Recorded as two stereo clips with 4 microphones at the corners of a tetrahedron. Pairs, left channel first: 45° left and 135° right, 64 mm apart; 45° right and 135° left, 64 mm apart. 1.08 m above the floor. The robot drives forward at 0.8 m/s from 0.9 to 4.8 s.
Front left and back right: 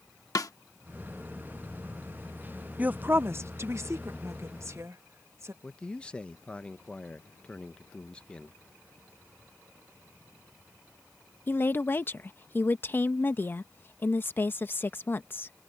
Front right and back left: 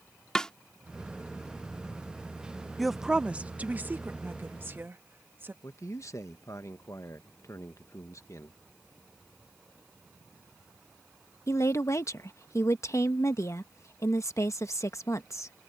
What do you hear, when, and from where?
0.3 s a snare drum: 35° left
2.8 s a woman speaking: 130° right; by 5.5 s 175° right
5.6 s a man speaking: 25° right
11.5 s a woman speaking: 10° right